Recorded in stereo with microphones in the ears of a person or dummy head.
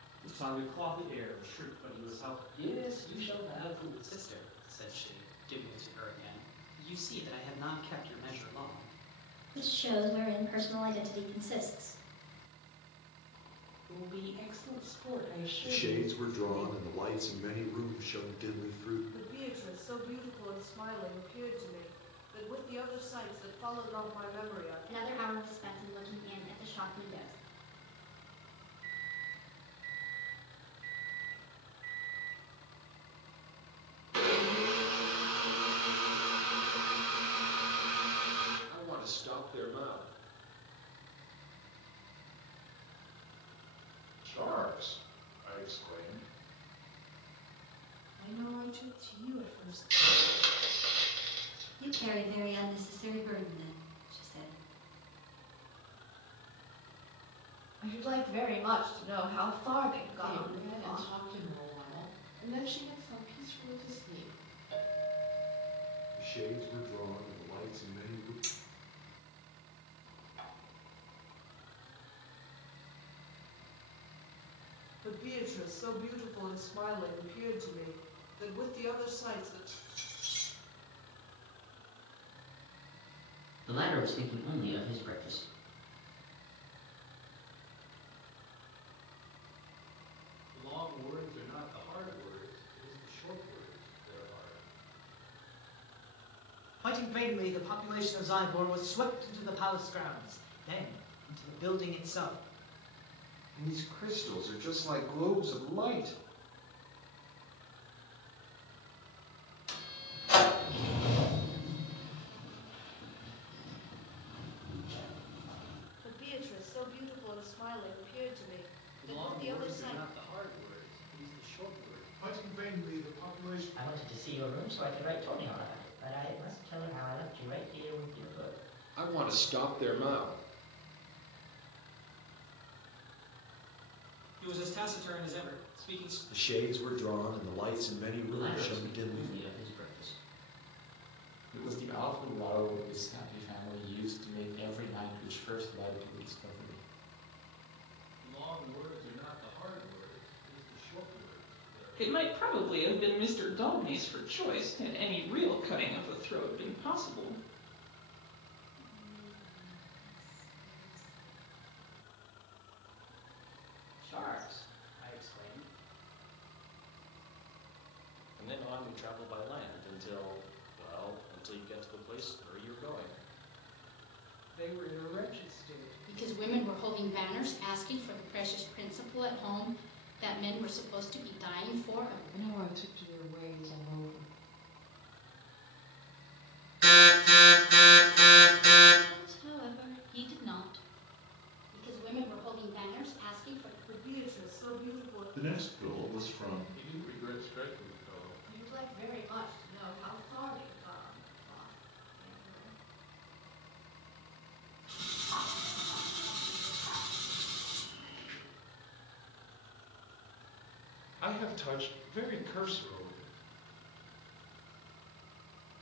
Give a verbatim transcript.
Yes, you shall have the little sister, said she, giving it to her again. You see that I have not kept your measure long. Which shows wherein personal identity consists. It will be excellent sport, I The assure you. shades were drawn, and the lights in many rooms shone dimly through. But Beatrice, so beautiful and smiling, appeared to me, that with the other sights that followed not my memory, I... Another hour was spent in looking in at the shop windows. I want to stop their mouth. Sharks, I exclaimed. I know I tricked you at first. You carry a very unnecessary burden then, she said. I should like very much to know how far they have gone. They read and talked to her a while, and then she had fell peacefully to sleep. The shades were drawn, and the lights in many rooms... But Beatrice, so beautiful and smiling, appeared to me, that with the other sights that... The latter was thinking only of his breakfast. The long words are not the hard words, it is the short words that are hard. Fighting bravely, the population of Zybor was swept into the palace grounds, then into the building itself. And these crystals are just like globes of light. But Beatrice, so beautiful and smiling, appeared to me. The long the words are not the hard words, it is the short words. Fighting vainly, the population... I wanted to see your room so I could write Tony all about it, but I must tell her how I left you right here with your book. I want to stop their mouth. He was as taciturn as ever, speaking... The shades were drawn, and the lights in many rooms shone dimly of his breakfast. It was the awful row this happy family used to make every night which first led to the discovery. The long words are not the hard words, it is the short words that are... It might probably have been Mister Daubny's for choice had any real cutting of the throat been possible. Sharks, I exclaimed. And then on we travel by land until, well, until you get to the place where you're going. They were in a wretched state. Because women were holding banners asking for the precious principle at home that men were supposed to be dying for. Nora took to their ways all over. But, however, he did not. Because women were holding banners asking for... But Beatrice, so beautiful... The next bill was from... He didn't regret striking the fellow. I would like very much to know how far they have gone, Cloth, the Emperor. I have touched very cursorily.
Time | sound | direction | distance
0.2 | a man speaking | 30° right (ahead or behind) | 0.6 m
2.5 | a man speaking | 25° left (ahead or behind) | 1.3 m
4.0 | a man speaking | 80° left | 0.9 m
9.6 | a woman speaking | 45° right (ahead or behind) | 0.8 m
13.9 | a woman speaking | 20° right (ahead or behind) | 0.9 m
15.6 | a man speaking | 15° left (ahead or behind) | 0.6 m
19.1 | a woman speaking | 5° right (ahead or behind) | 0.6 m
24.9 | a woman speaking | 20° right (ahead or behind) | 1.0 m
28.8 | a microwave | 65° right (ahead or behind) | 0.6 m
34.1 | a blender | 80° right | 0.7 m
38.7 | a man speaking | 55° right (ahead or behind) | 0.8 m
44.2 | a man speaking | 55° right (ahead or behind) | 1.3 m
48.2 | a woman speaking | 60° right (ahead or behind) | 1.0 m
49.9 | a hiss | 75° right (ahead or behind) | 0.9 m
51.8 | a woman speaking | 65° right (ahead or behind) | 0.8 m
57.8 | a woman speaking | 10° right (ahead or behind) | 1.0 m
60.2 | a woman speaking | 50° right (ahead or behind) | 0.8 m
64.7 | a clink | 55° right (ahead or behind) | 1.6 m
66.2 | a man speaking | 45° left (ahead or behind) | 1.3 m
68.4 | a clink | 50° right (ahead or behind) | 0.8 m
75.0 | a woman speaking | 55° left (ahead or behind) | 1.1 m
79.7 | keys jangling | 65° right (ahead or behind) | 1.2 m
83.7 | a man speaking | 60° right (ahead or behind) | 1.7 m
90.5 | a man speaking | 60° right (ahead or behind) | 1.5 m
96.8 | a man speaking | 70° left (ahead or behind) | 0.7 m
103.6 | a man speaking | 15° right (ahead or behind) | 0.7 m
109.7 | a sliding door | 50° left (ahead or behind) | 1.1 m
116.0 | a woman speaking | 35° left (ahead or behind) | 0.6 m
119.0 | a man speaking | 40° right (ahead or behind) | 0.6 m
122.2 | a man speaking | 65° right (ahead or behind) | 1.6 m
123.8 | a man speaking | 60° right (ahead or behind) | 1.7 m
129.0 | a man speaking | 45° right (ahead or behind) | 0.6 m
134.4 | a man speaking | 65° right (ahead or behind) | 1.0 m
136.3 | a man speaking | 25° left (ahead or behind) | 0.7 m
138.3 | a man speaking | 65° right (ahead or behind) | 1.7 m
141.5 | a man speaking | 25° left (ahead or behind) | 0.8 m
148.2 | a man speaking | 60° right (ahead or behind) | 1.0 m
152.0 | a woman speaking | 40° left (ahead or behind) | 0.8 m
158.8 | whispering | 55° left (ahead or behind) | 0.9 m
164.0 | a man speaking | 55° left (ahead or behind) | 1.2 m
168.4 | a man speaking | 30° left (ahead or behind) | 0.5 m
174.5 | a woman speaking | 50° left (ahead or behind) | 0.8 m
176.1 | a woman speaking | 60° left (ahead or behind) | 0.9 m
182.3 | a woman speaking | 20° left (ahead or behind) | 0.6 m
186.8 | an alarm | 55° right (ahead or behind) | 1.7 m
189.1 | a woman speaking | centre (ahead or behind) | 0.7 m
191.7 | a woman speaking | 30° right (ahead or behind) | 0.9 m
193.9 | a woman speaking | 60° right (ahead or behind) | 1.7 m
195.3 | a man speaking | 55° right (ahead or behind) | 0.5 m
196.8 | a man speaking | 15° left (ahead or behind) | 0.6 m
198.5 | a woman speaking | 80° right | 1.3 m
204.9 | cutlery clinking | 45° right (ahead or behind) | 0.7 m
211.2 | a man speaking | 40° left (ahead or behind) | 0.7 m